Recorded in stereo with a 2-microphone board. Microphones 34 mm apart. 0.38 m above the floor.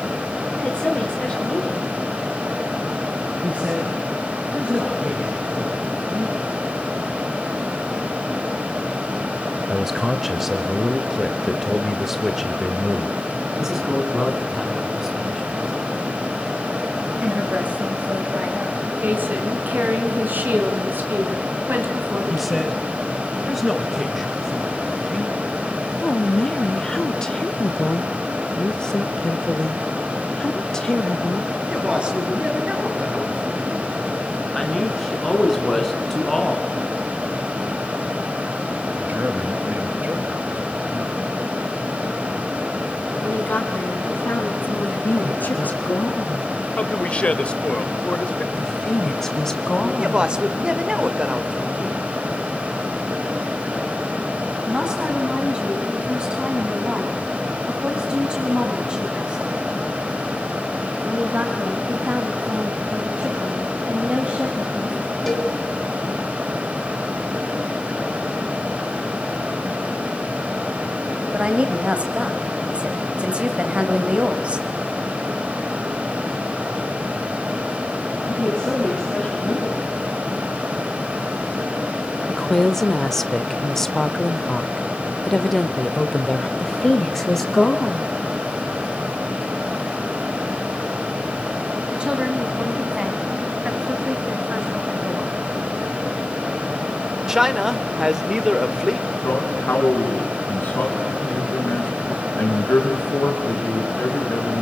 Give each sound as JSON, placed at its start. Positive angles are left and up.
{"t": 0.5, "sound": "a woman speaking", "side_deg": 25, "distance_m": 9.5}
{"t": 3.4, "sound": "a man speaking", "side_deg": -50, "distance_m": 6.0}
{"t": 9.7, "sound": "a man speaking", "side_deg": -15, "distance_m": 1.5}
{"t": 13.6, "sound": "a man speaking", "side_deg": -20, "distance_m": 5.0}
{"t": 17.2, "sound": "a woman speaking", "side_deg": -55, "distance_m": 4.5}
{"t": 19.0, "sound": "a woman speaking", "side_deg": -75, "distance_m": 4.0}
{"t": 22.3, "sound": "a man speaking", "side_deg": -5, "distance_m": 1.7}
{"t": 26.0, "sound": "a woman speaking", "side_deg": 20, "distance_m": 0.8}
{"t": 31.7, "sound": "a woman speaking", "side_deg": -35, "distance_m": 6.0}
{"t": 34.5, "sound": "a man speaking", "side_deg": 5, "distance_m": 4.0}
{"t": 39.0, "sound": "a man speaking", "side_deg": -60, "distance_m": 1.7}
{"t": 43.1, "sound": "a woman speaking", "side_deg": 70, "distance_m": 4.5}
{"t": 44.8, "sound": "a woman speaking", "side_deg": 60, "distance_m": 5.0}
{"t": 46.8, "sound": "a man speaking", "side_deg": 35, "distance_m": 1.2}
{"t": 48.6, "sound": "a woman speaking", "side_deg": 15, "distance_m": 3.5}
{"t": 50.0, "sound": "a woman speaking", "side_deg": -30, "distance_m": 1.2}
{"t": 54.7, "sound": "a woman speaking", "side_deg": -25, "distance_m": 3.5}
{"t": 61.0, "sound": "a woman speaking", "side_deg": -50, "distance_m": 2.5}
{"t": 65.3, "sound": "a cowbell", "side_deg": 10, "distance_m": 4.0}
{"t": 71.3, "sound": "a woman speaking", "side_deg": -35, "distance_m": 2.5}
{"t": 78.3, "sound": "a woman speaking", "side_deg": 20, "distance_m": 9.0}
{"t": 82.3, "sound": "a woman speaking", "side_deg": 5, "distance_m": 0.9}
{"t": 86.6, "sound": "a woman speaking", "side_deg": 10, "distance_m": 1.7}
{"t": 91.9, "sound": "a woman speaking", "side_deg": -30, "distance_m": 3.0}
{"t": 97.3, "sound": "a man speaking", "side_deg": -20, "distance_m": 0.9}
{"t": 99.2, "sound": "a man speaking", "side_deg": 70, "distance_m": 5.0}